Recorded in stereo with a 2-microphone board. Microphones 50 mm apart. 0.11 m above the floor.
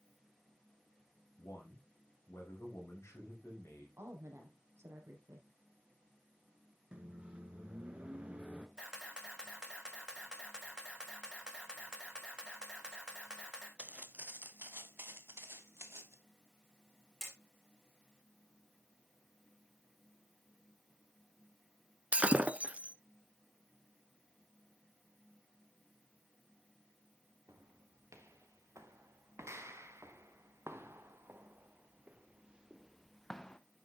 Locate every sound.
1.4 s a man speaking: 75° left (ahead or behind), 6.5 m
4.0 s a woman speaking: 65° right (ahead or behind), 4.5 m
6.9 s a microwave: 25° right (ahead or behind), 1.7 m
8.8 s a camera shutter: 15° right (ahead or behind), 3 m
13.8 s footsteps: 30° right (ahead or behind), 1.6 m; by 16.2 s 60° right (ahead or behind), 3.5 m
17.2 s hammering: centre (ahead or behind), 6 m
22.1 s breaking glass: 30° right (ahead or behind), 0.6 m
27.5 s footsteps: 85° right, 3 m; by 33.6 s 15° left (ahead or behind), 1.1 m